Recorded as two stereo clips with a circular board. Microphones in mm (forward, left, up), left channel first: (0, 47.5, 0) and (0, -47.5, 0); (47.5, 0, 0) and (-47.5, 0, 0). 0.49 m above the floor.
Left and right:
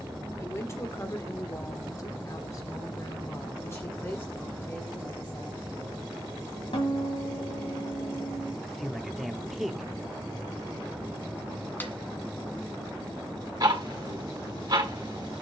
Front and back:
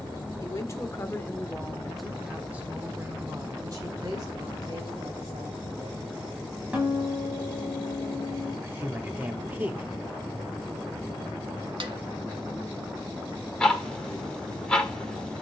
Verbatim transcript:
He went to a cupboard in the wall and took out a small brown bottle, which he placed on the table by the side of the door. I feel like a damn pig.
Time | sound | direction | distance
0.4 | a woman speaking | 35° left | 1.5 m
6.7 | a guitar | 105° left | 2.5 m
8.6 | a man speaking | 175° right | 0.7 m
11.8 | a snare drum | 160° left | 1.2 m
13.6 | ticking | 80° right | 1.4 m